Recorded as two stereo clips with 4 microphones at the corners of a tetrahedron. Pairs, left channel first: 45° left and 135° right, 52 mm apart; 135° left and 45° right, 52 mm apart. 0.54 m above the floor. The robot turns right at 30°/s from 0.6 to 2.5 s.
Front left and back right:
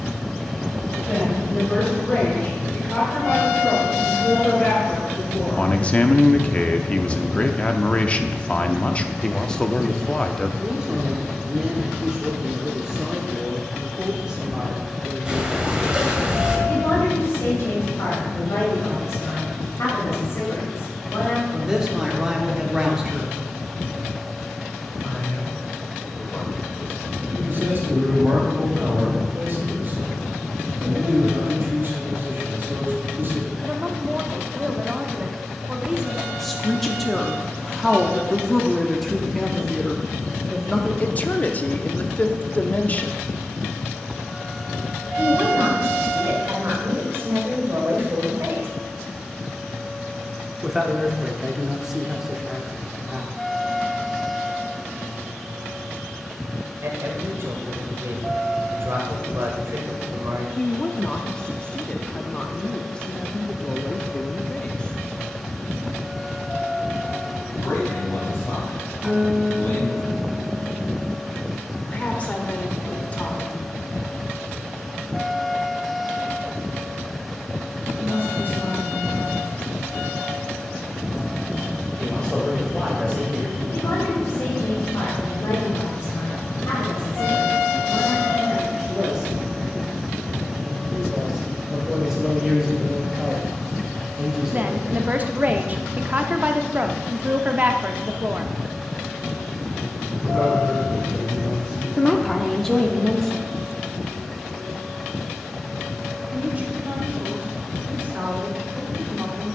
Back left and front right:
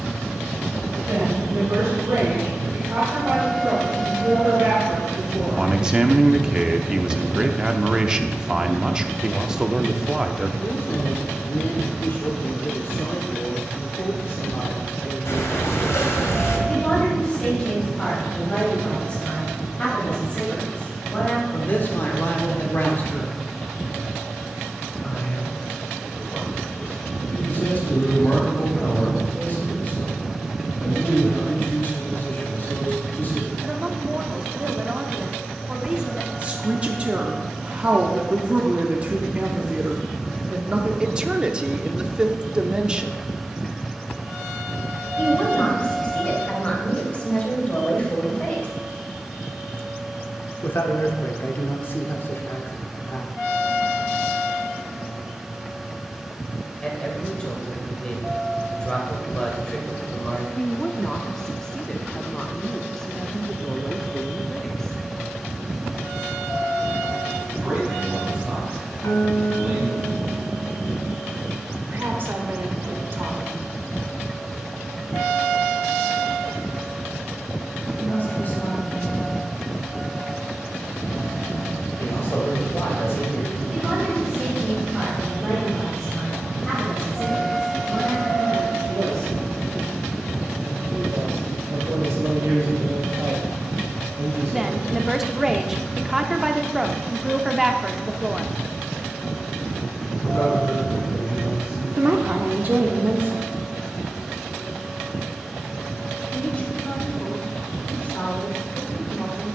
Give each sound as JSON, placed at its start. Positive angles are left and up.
{"t": 1.1, "sound": "a woman speaking", "azimuth_deg": -50, "distance_m": 3.0}
{"t": 5.6, "sound": "a man speaking", "azimuth_deg": 15, "distance_m": 0.7}
{"t": 9.2, "sound": "a man speaking", "azimuth_deg": 5, "distance_m": 0.6}
{"t": 10.6, "sound": "a woman speaking", "azimuth_deg": 160, "distance_m": 1.0}
{"t": 15.2, "sound": "breathing", "azimuth_deg": 155, "distance_m": 1.7}
{"t": 16.7, "sound": "a woman speaking", "azimuth_deg": 70, "distance_m": 3.0}
{"t": 21.5, "sound": "a man speaking", "azimuth_deg": 155, "distance_m": 1.7}
{"t": 25.0, "sound": "a man speaking", "azimuth_deg": 85, "distance_m": 3.0}
{"t": 27.3, "sound": "a man speaking", "azimuth_deg": -175, "distance_m": 3.0}
{"t": 33.6, "sound": "a woman speaking", "azimuth_deg": -90, "distance_m": 1.1}
{"t": 36.4, "sound": "a woman speaking", "azimuth_deg": -35, "distance_m": 0.8}
{"t": 41.0, "sound": "a woman speaking", "azimuth_deg": 15, "distance_m": 0.7}
{"t": 45.2, "sound": "a woman speaking", "azimuth_deg": -165, "distance_m": 2.5}
{"t": 50.6, "sound": "a man speaking", "azimuth_deg": 145, "distance_m": 1.1}
{"t": 56.8, "sound": "a man speaking", "azimuth_deg": -155, "distance_m": 2.0}
{"t": 60.5, "sound": "a woman speaking", "azimuth_deg": 80, "distance_m": 0.6}
{"t": 67.5, "sound": "a man speaking", "azimuth_deg": 25, "distance_m": 4.0}
{"t": 69.0, "sound": "a guitar", "azimuth_deg": 145, "distance_m": 1.6}
{"t": 71.9, "sound": "a woman speaking", "azimuth_deg": -10, "distance_m": 1.6}
{"t": 78.0, "sound": "a woman speaking", "azimuth_deg": 90, "distance_m": 3.0}
{"t": 82.0, "sound": "a man speaking", "azimuth_deg": 120, "distance_m": 2.5}
{"t": 83.7, "sound": "a woman speaking", "azimuth_deg": 50, "distance_m": 3.0}
{"t": 88.8, "sound": "a man speaking", "azimuth_deg": -55, "distance_m": 2.5}
{"t": 94.5, "sound": "a woman speaking", "azimuth_deg": -120, "distance_m": 0.7}
{"t": 100.2, "sound": "a man speaking", "azimuth_deg": 115, "distance_m": 4.0}
{"t": 102.0, "sound": "a woman speaking", "azimuth_deg": -30, "distance_m": 0.8}
{"t": 106.2, "sound": "a woman speaking", "azimuth_deg": -175, "distance_m": 1.8}